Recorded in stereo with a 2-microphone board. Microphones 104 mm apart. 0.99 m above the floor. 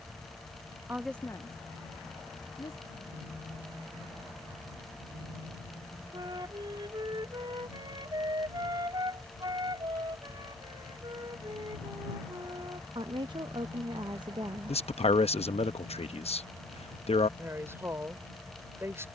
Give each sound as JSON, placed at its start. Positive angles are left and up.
{"t": 0.9, "sound": "a woman speaking", "side_deg": -20}
{"t": 6.1, "sound": "a flute", "side_deg": -45}
{"t": 12.9, "sound": "a woman speaking", "side_deg": -50}
{"t": 14.7, "sound": "a man speaking", "side_deg": 80}
{"t": 17.4, "sound": "a woman speaking", "side_deg": -25}